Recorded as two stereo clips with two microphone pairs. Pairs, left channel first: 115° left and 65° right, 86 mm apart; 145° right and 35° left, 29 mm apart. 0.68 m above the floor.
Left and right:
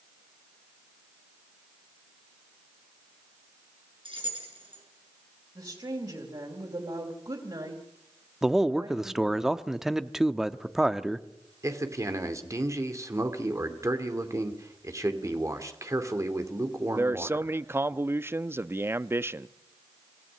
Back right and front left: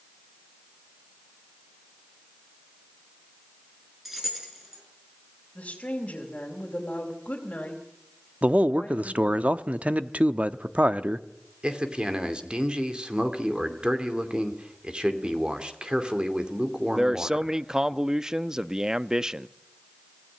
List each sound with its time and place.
4.0 s keys jangling: 45° right, 7.5 m
5.5 s a woman speaking: 100° right, 4 m
8.4 s a man speaking: 20° left, 0.9 m
11.6 s a man speaking: 15° right, 2.5 m
16.9 s a man speaking: 20° right, 0.6 m